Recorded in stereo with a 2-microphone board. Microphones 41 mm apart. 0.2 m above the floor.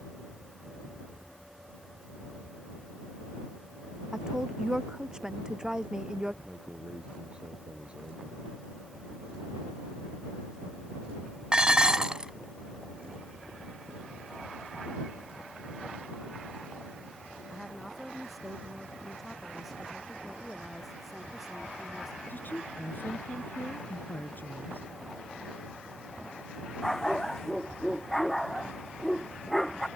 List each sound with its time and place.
4.1 s a woman speaking: 15° right (ahead or behind); by 6.3 s 20° right (ahead or behind)
6.4 s a man speaking: 25° right (ahead or behind)
11.5 s dishes clattering: 20° right (ahead or behind)
17.5 s a woman speaking: 5° right (ahead or behind)
22.3 s a woman speaking: 55° left (ahead or behind)
26.8 s a dog barking: 10° left (ahead or behind)